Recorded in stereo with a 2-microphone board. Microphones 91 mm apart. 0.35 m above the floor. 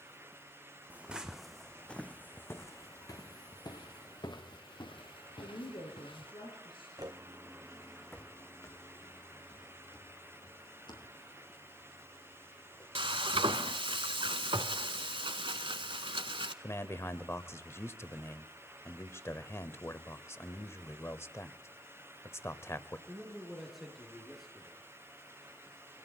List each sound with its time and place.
0.9 s footsteps: 15° right (ahead or behind), 1.1 m; by 6.3 s 65° left (ahead or behind), 3 m
5.4 s a woman speaking: 65° left (ahead or behind), 5.5 m
7.0 s footsteps: 45° right (ahead or behind), 1.6 m; by 12.8 s 60° left (ahead or behind), 8.5 m
12.9 s frying: 70° right (ahead or behind), 0.9 m
16.6 s a man speaking: 30° left (ahead or behind), 1.1 m
23.1 s a man speaking: centre (ahead or behind), 5.5 m